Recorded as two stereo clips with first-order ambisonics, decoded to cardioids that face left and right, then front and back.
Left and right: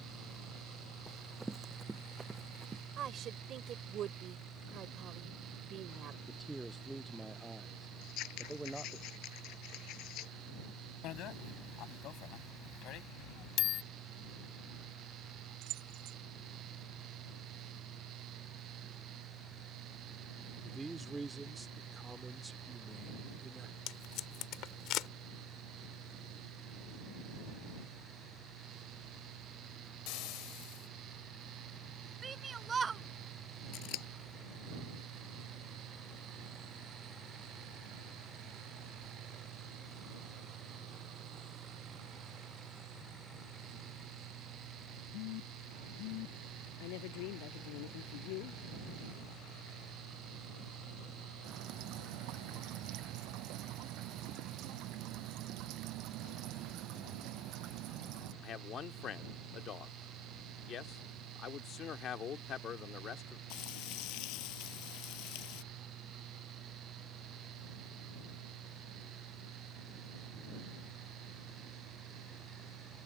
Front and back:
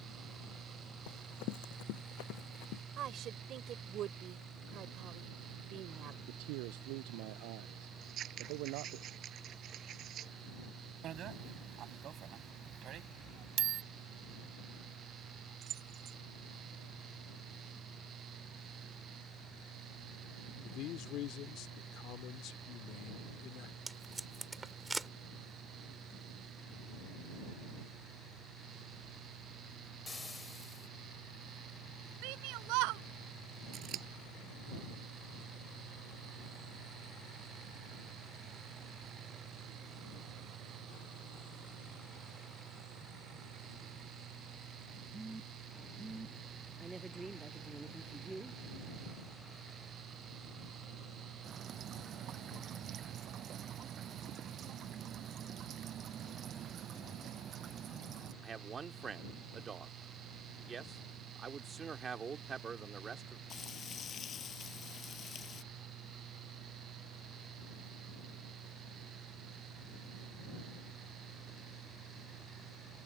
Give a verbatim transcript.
I should think it would be, cried Polly, being happy. The tears flew to my eyes, but they were not the... Wanna do it? I'll go for it, man. Ready? For these reasons, the Commons remain united. I never dreamed I could do anything for you. I have one friend, a dog. Yes, I would sooner have Old Pepper than the rest of...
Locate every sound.
1.1 s running footsteps: 5° right; by 2.8 s 20° right
3.0 s a woman speaking: 135° right
6.3 s a man speaking: 175° right
8.0 s scissors: 130° left
11.0 s a bicycle bell: 130° left
15.6 s keys jangling: 125° right
20.6 s a man speaking: 15° right
23.9 s tape being pulled: 105° left
30.1 s frying: 80° left
32.2 s a shout: 160° right
33.7 s scissors: 130° left
45.1 s a phone buzzing: 100° left
46.8 s a woman speaking: 100° left
51.4 s dripping: 125° right
58.4 s a man speaking: 125° left
63.5 s frying: 65° left